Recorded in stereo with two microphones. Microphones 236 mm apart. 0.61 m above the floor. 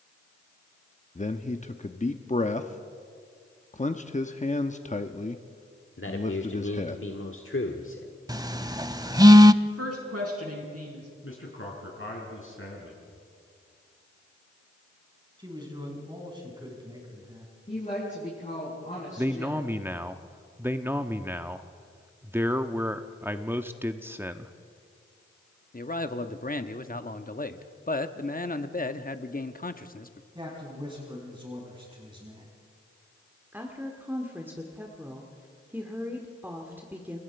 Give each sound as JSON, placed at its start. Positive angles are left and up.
{"t": 1.1, "sound": "a man speaking", "side_deg": 30, "distance_m": 0.8}
{"t": 6.0, "sound": "a man speaking", "side_deg": 60, "distance_m": 1.4}
{"t": 8.3, "sound": "a phone buzzing", "side_deg": -15, "distance_m": 0.5}
{"t": 9.6, "sound": "a woman speaking", "side_deg": -85, "distance_m": 5.5}
{"t": 11.2, "sound": "a man speaking", "side_deg": 60, "distance_m": 6.0}
{"t": 15.4, "sound": "a man speaking", "side_deg": -20, "distance_m": 5.0}
{"t": 17.7, "sound": "a woman speaking", "side_deg": 30, "distance_m": 5.5}
{"t": 19.2, "sound": "a man speaking", "side_deg": -10, "distance_m": 0.7}
{"t": 25.7, "sound": "a man speaking", "side_deg": 35, "distance_m": 0.9}
{"t": 30.4, "sound": "a man speaking", "side_deg": -20, "distance_m": 4.5}
{"t": 33.5, "sound": "a woman speaking", "side_deg": -10, "distance_m": 1.7}